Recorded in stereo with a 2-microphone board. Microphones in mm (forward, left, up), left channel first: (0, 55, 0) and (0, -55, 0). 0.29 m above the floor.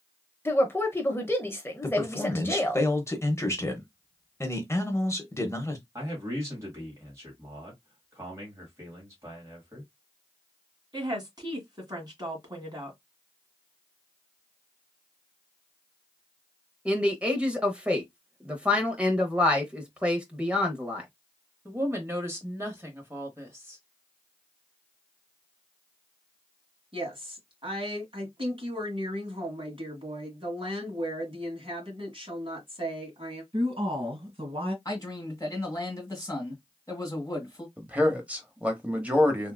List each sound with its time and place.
0.5 s a woman speaking: 20° left (ahead or behind), 0.9 m
1.8 s a man speaking: 25° left (ahead or behind), 0.9 m
6.0 s a man speaking: 25° right (ahead or behind), 1.9 m
10.9 s a woman speaking: 35° right (ahead or behind), 2 m
16.9 s a man speaking: 10° right (ahead or behind), 1.0 m
21.6 s a woman speaking: 20° right (ahead or behind), 1.0 m
26.9 s a woman speaking: 50° right (ahead or behind), 1.9 m
33.5 s a woman speaking: 55° right (ahead or behind), 2 m
34.9 s a man speaking: 25° left (ahead or behind), 1.4 m
37.8 s a man speaking: 15° right (ahead or behind), 0.9 m